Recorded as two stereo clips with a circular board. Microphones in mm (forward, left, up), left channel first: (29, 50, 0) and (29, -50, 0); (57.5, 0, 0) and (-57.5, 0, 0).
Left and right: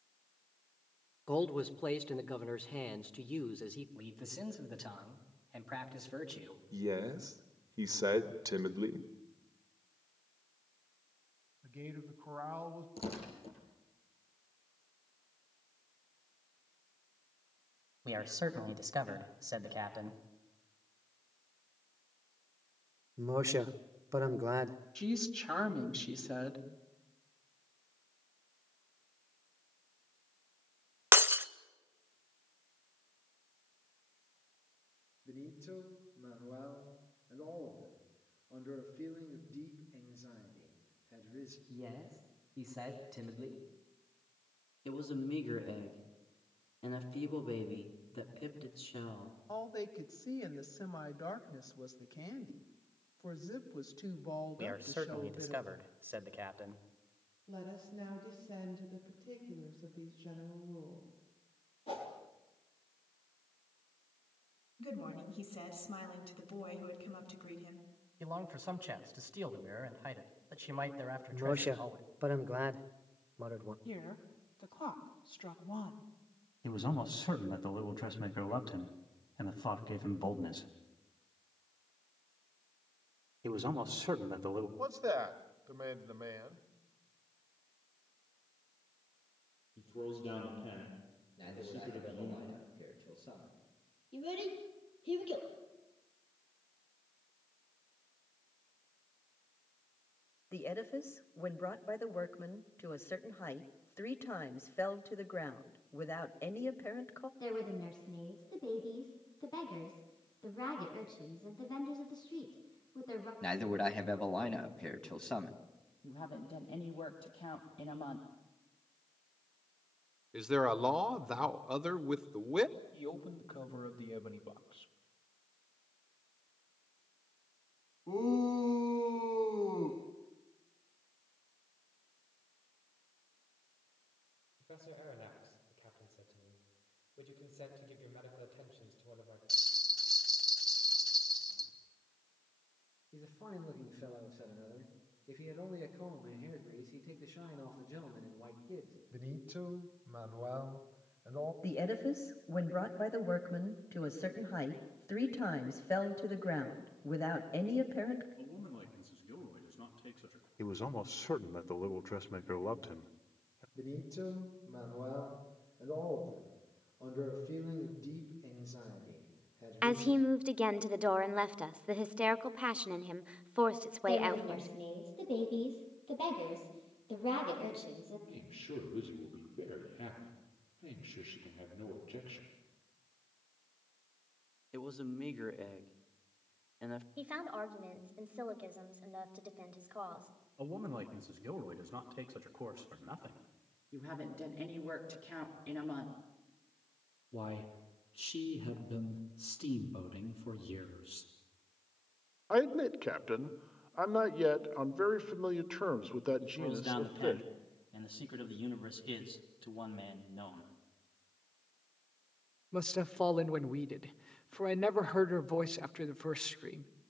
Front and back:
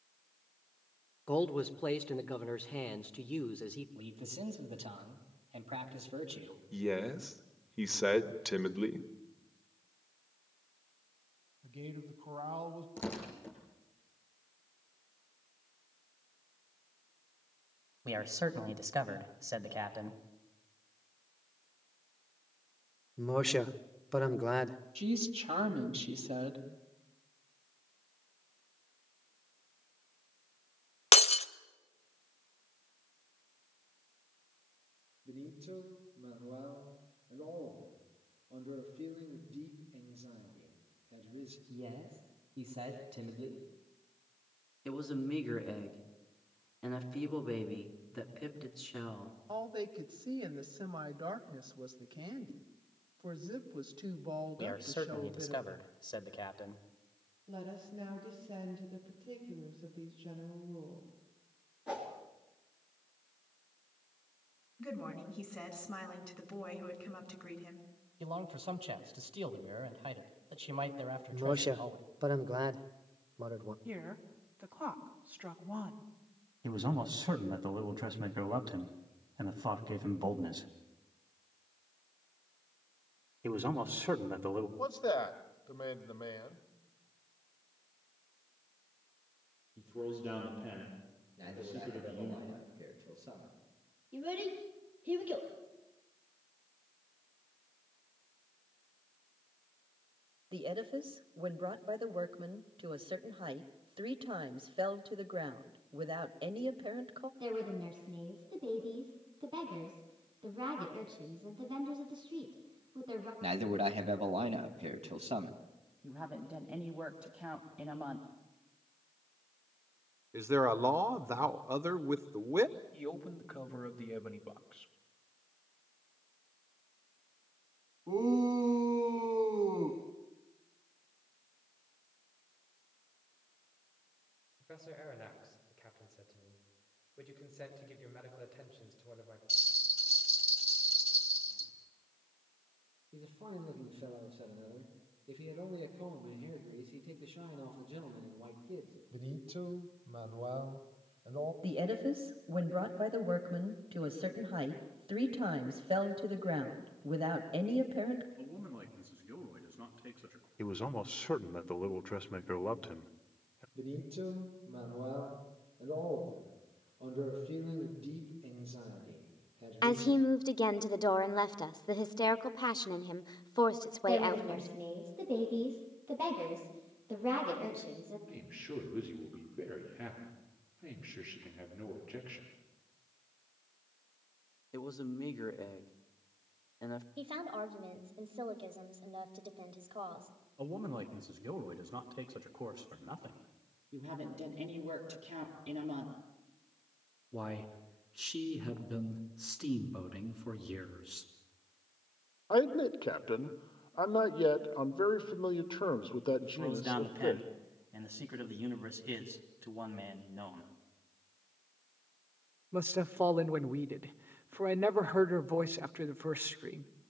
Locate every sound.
1.3 s a man speaking: 50° left, 0.9 m
4.0 s a man speaking: 175° left, 3 m
6.7 s a man speaking: 90° right, 1.1 m
11.6 s a man speaking: 160° right, 2 m
13.0 s tearing paper: 75° left, 8 m
18.1 s a man speaking: 130° right, 1.9 m
23.2 s a man speaking: 85° right, 0.9 m
24.9 s a woman speaking: 175° left, 3 m
31.1 s breaking glass: 20° right, 0.5 m
35.2 s a man speaking: 155° left, 6.5 m
41.7 s a man speaking: straight behind, 3 m
44.9 s a man speaking: 90° left, 4 m
49.5 s a woman speaking: 140° left, 1.9 m
54.6 s a man speaking: 30° right, 1.4 m
57.5 s a woman speaking: 130° left, 10 m
61.9 s a whoosh: 100° left, 5.5 m
64.8 s a woman speaking: 80° left, 5 m
68.2 s a man speaking: 160° right, 2 m
71.3 s a man speaking: 150° right, 1.0 m
73.8 s a woman speaking: 105° left, 2.5 m
76.6 s a man speaking: 130° left, 2.5 m
83.4 s a man speaking: 120° right, 1.4 m
84.8 s a man speaking: 45° right, 1.4 m
89.8 s a man speaking: 95° left, 8.5 m
91.4 s a man speaking: 120° left, 9 m
94.1 s a child speaking: 105° left, 7.5 m
100.5 s a woman speaking: 150° left, 1.6 m
107.4 s a woman speaking: 135° left, 4.5 m
113.4 s a man speaking: 170° left, 2.5 m
116.0 s a woman speaking: 100° left, 2 m
120.3 s a man speaking: 165° right, 0.9 m
122.9 s a man speaking: 80° left, 2 m
128.1 s a shout: 135° left, 2.5 m
134.6 s a man speaking: 90° left, 7 m
139.5 s a bell: 175° left, 2.5 m
143.1 s a man speaking: 145° left, 6.5 m
149.1 s a man speaking: 160° right, 2.5 m
151.6 s a woman speaking: 150° left, 2 m
158.4 s a man speaking: 105° left, 5 m
160.6 s a man speaking: 70° left, 1.0 m
163.8 s a man speaking: 145° left, 10 m
169.8 s a woman speaking: 20° right, 1.0 m
174.1 s a woman speaking: 110° left, 9.5 m
178.3 s a man speaking: 100° left, 8.5 m
184.7 s a man speaking: 10° left, 1.1 m
187.2 s a woman speaking: 165° right, 2 m
190.6 s a man speaking: 145° right, 1.7 m
193.9 s a woman speaking: 170° left, 6 m
197.3 s a man speaking: 90° left, 4 m
202.5 s a man speaking: 10° right, 1.0 m
206.4 s a man speaking: 115° left, 3 m
212.7 s a man speaking: 160° left, 0.8 m